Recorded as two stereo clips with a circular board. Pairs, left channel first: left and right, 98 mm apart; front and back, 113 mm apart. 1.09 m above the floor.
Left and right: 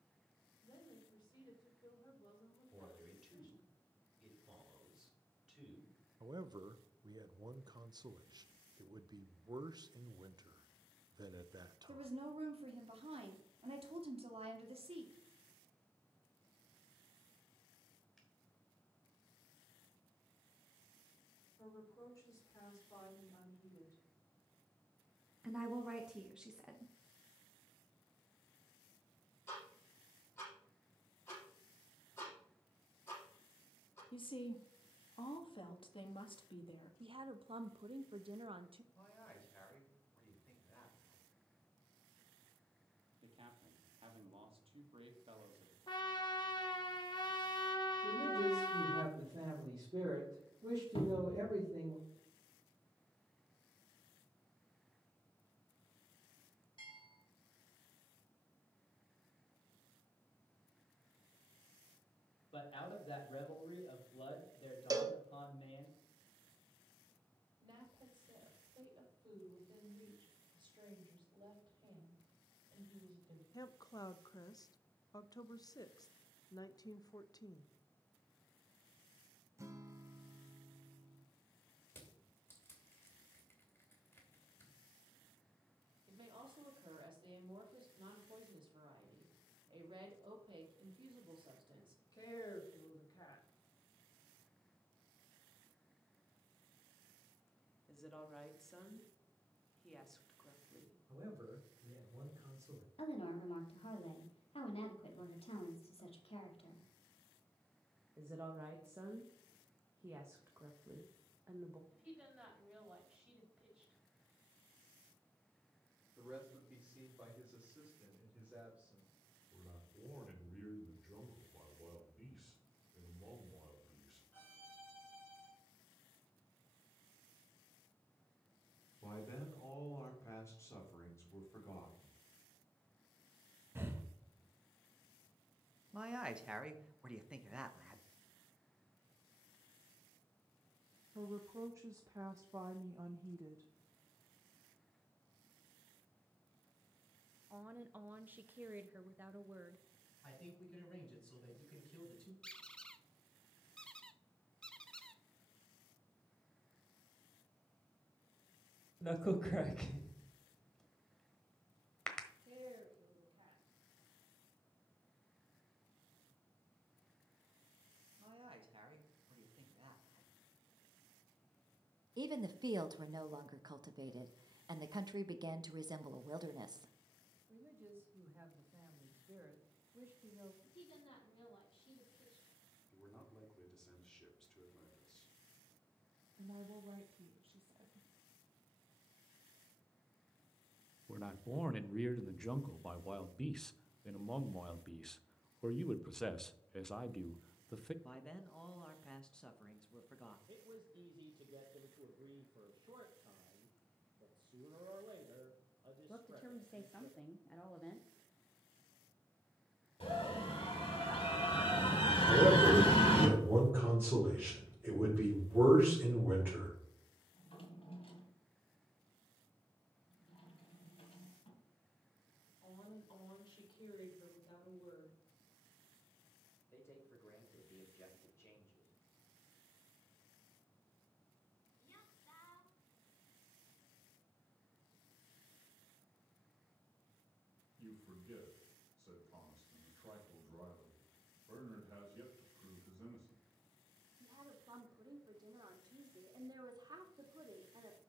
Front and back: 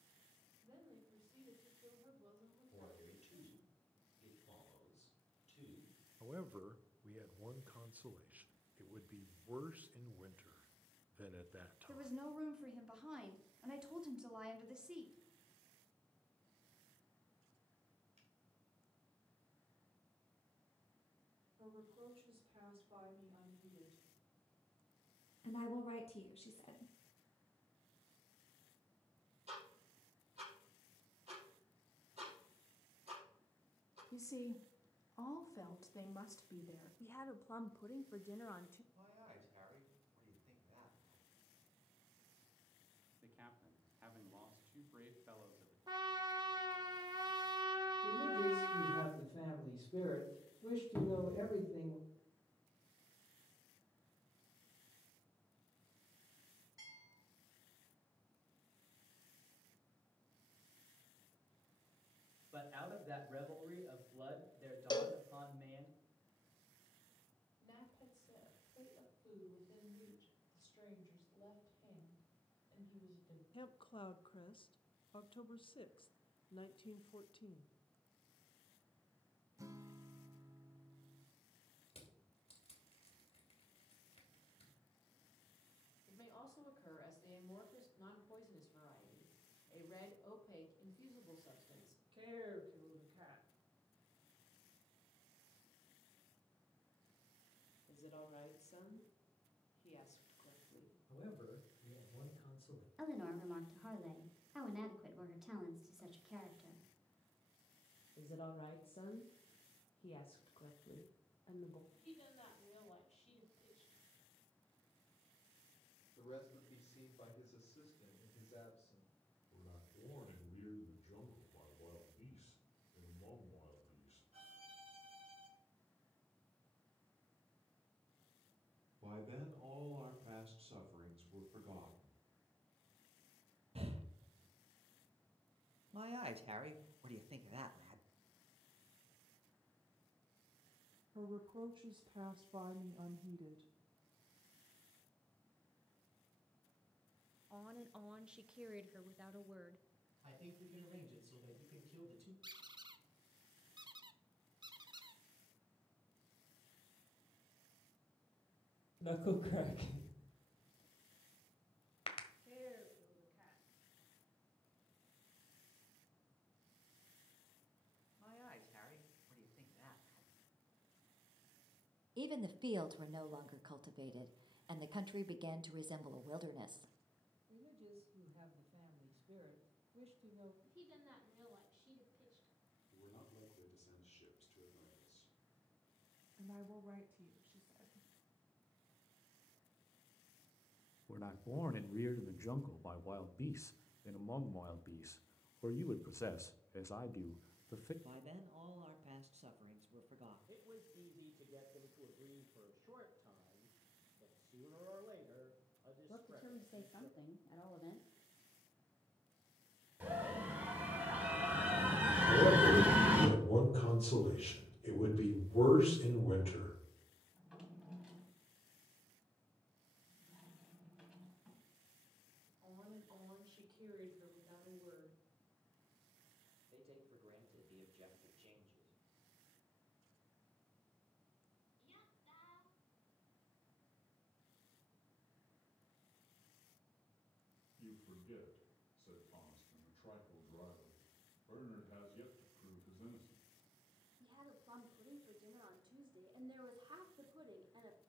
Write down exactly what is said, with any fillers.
Then they proceeded to fill her bosom with For there too, it follows, two. However, we had one consolation. It would be worse in winter than at that time. There was no room for him behind, and I told him to lie under the seat. Her reproaches passed by him unheeded. And I will write to you, she said. You see, all felt they must be there. We had a plum pudding for dinner on two... My eyes, Harry. What do you think of that? The captain, having lost two brave fellows... Religious who have the family spirit wish to know everything... But out of that revelry of blood there dawned upon man. Nap had set a plate of food within reach of the stranger's left hand, and he was dead. Camp Cloudcrest, October sixth, nineteen fourteen. It may also occur as the amorphous, non-poisonous variety, a red, opaque, infusible substance. Care to the cat. Is it all right, son? He asked gruffly. However, we had one consolation. Eleanor remarked to Harley how inadequate were her talents to such a character. Is it all right, son? He asked gruffly. And the boy. He done that in real life. She'd have pitched. The rest would be seen by his assistant in his absence. We're not born and reared in the jungle by wild beasts and among wild beasts. By then all our past sufferings were forgotten. My eyes, Harry. What do you think of that, lad? Her reproaches passed by me unheeded. On and on she carried her without a word. I think we can arrange it so that you can kill the two. Knuckle cracking. There, little cat. My eyes, Harry. What do you think of that? Even the fields were no longer cultivated, and the country began to resemble a wilderness. Religious who have the family spirit wish to know... If he'd done that in real life, she'd have fished. We're not likely to send ships to Atlantis. And I will write to you, she said. We're not born and reared in the jungle by wild beasts and among wild beasts, where you would possess, as I do, the fit... By then, all our past sufferings were forgotten. It was easy to get them to agree for a short time, but sooner or later... Look determined to say something, at all events. However, we had one consolation. It would be worse in winter. On and on she carried her without a word. They take for granted the objective changes. You forget, said Constance, a trifle dryly. Bernard has yet to prove his innocence. We had a plum pudding for dinner on Tuesday, and there was half the pudding and a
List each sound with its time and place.
0.6 s a woman speaking: 130° left, 4.5 m
2.7 s a man speaking: 10° right, 4 m
6.2 s a man speaking: 110° right, 0.6 m
11.9 s a woman speaking: 100° right, 2.0 m
18.2 s a finger snap: 175° left, 4 m
21.6 s a woman speaking: 145° left, 3.5 m
25.4 s a woman speaking: 10° right, 1.1 m
29.5 s ticking: 155° left, 5.5 m
34.1 s a woman speaking: 60° left, 1.6 m
37.0 s a woman speaking: 70° right, 1.0 m
38.9 s a man speaking: 165° left, 4 m
43.2 s a man speaking: 105° right, 1.7 m
45.9 s a trumpet: 130° left, 1.2 m
48.0 s a man speaking: 50° right, 3.5 m
51.0 s a cupboard door: 75° left, 2 m
56.8 s a bell: 120° left, 4 m
62.5 s a man speaking: 110° left, 3 m
64.9 s a cowbell: 40° right, 0.9 m
67.6 s a woman speaking: 50° right, 6 m
73.5 s a woman speaking: 40° left, 0.7 m
79.6 s a guitar: 135° right, 1.0 m
81.9 s crushing: 25° left, 3 m
86.1 s a woman speaking: 60° right, 3 m
92.1 s a woman speaking: 140° left, 2.5 m
97.9 s a woman speaking: 5° left, 1.8 m
101.1 s a man speaking: 30° right, 2.5 m
103.0 s a woman speaking: 95° left, 2.5 m
108.2 s a woman speaking: 30° right, 1.3 m
111.9 s a woman speaking: 15° right, 6 m
116.2 s a man speaking: 15° right, 3 m
119.5 s a man speaking: straight ahead, 4 m
124.3 s a violin: 160° left, 4 m
129.0 s a man speaking: 150° left, 3 m
133.8 s breathing: 155° right, 1.0 m
135.9 s a man speaking: 170° right, 1.0 m
141.2 s a woman speaking: 145° right, 0.8 m
147.5 s a woman speaking: 115° right, 0.6 m
150.2 s a man speaking: 165° left, 5 m
152.4 s a squeak: 165° left, 0.6 m
159.0 s a crack: 10° left, 1.4 m
162.4 s a woman speaking: 100° right, 2 m
168.2 s a man speaking: 75° right, 1.8 m
172.2 s a woman speaking: 135° right, 0.8 m
177.5 s a man speaking: 155° right, 1.7 m
180.6 s a woman speaking: 115° left, 4 m
182.9 s a man speaking: 5° left, 3 m
186.4 s a woman speaking: 105° right, 0.8 m
191.1 s a man speaking: 10° left, 0.7 m
198.0 s a man speaking: 170° left, 0.8 m
200.5 s a man speaking: 120° right, 1.2 m
206.1 s a woman speaking: 10° left, 0.8 m
210.0 s a scream: 110° left, 4 m
212.3 s a man speaking: 20° right, 4 m
217.3 s a drawer: 95° left, 2 m
222.6 s a woman speaking: 130° left, 3.5 m
226.7 s a man speaking: 155° left, 4 m
231.8 s a woman speaking: 25° left, 2.5 m
237.8 s a man speaking: 30° right, 5 m
244.2 s a woman speaking: 135° right, 2.0 m